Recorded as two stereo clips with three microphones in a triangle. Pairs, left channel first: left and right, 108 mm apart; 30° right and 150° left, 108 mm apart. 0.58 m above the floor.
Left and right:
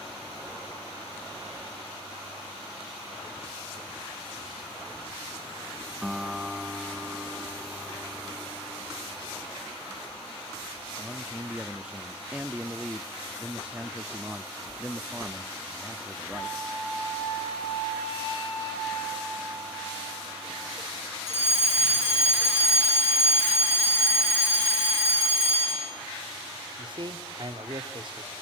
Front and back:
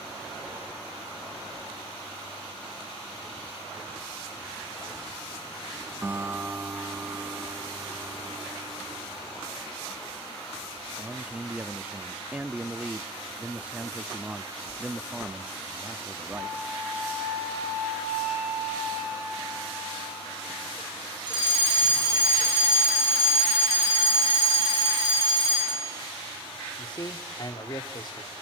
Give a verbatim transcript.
One came the other machine. Andy in the lead. Then the Sam takes him on. Then the farmer. Last was the right. You see, I am a real fisher.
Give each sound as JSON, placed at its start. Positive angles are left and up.
{"t": 6.0, "sound": "a guitar", "azimuth_deg": -165, "distance_m": 0.6}
{"t": 11.0, "sound": "a man speaking", "azimuth_deg": -155, "distance_m": 0.6}
{"t": 16.3, "sound": "a flute", "azimuth_deg": 80, "distance_m": 7.5}
{"t": 21.3, "sound": "a fire alarm", "azimuth_deg": 110, "distance_m": 8.0}
{"t": 26.8, "sound": "a man speaking", "azimuth_deg": -65, "distance_m": 1.4}